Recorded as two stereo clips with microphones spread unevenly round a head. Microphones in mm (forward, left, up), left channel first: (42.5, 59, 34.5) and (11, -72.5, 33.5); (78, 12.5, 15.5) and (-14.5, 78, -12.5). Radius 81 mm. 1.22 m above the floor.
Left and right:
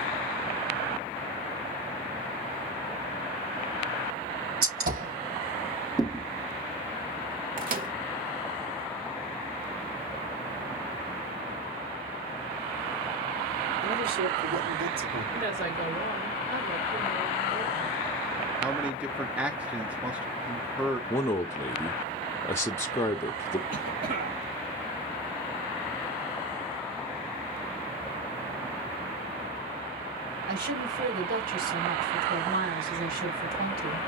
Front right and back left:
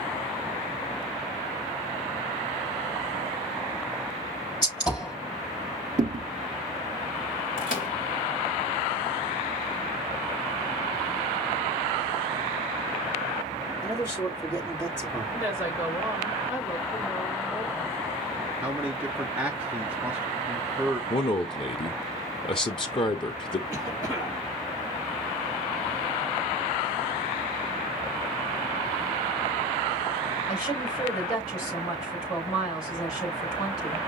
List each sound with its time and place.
4.6 s a gunshot: 105° right, 4 m
6.0 s a thud: 165° left, 0.9 m
7.6 s a microwave: 80° right, 1.3 m
13.8 s a man speaking: 115° right, 4 m
15.3 s a woman speaking: 110° right, 3.5 m
18.6 s a man speaking: 175° right, 0.7 m
21.1 s a man speaking: 10° left, 0.7 m
23.7 s a cough: 120° right, 2.5 m
30.5 s a woman speaking: 100° right, 3.5 m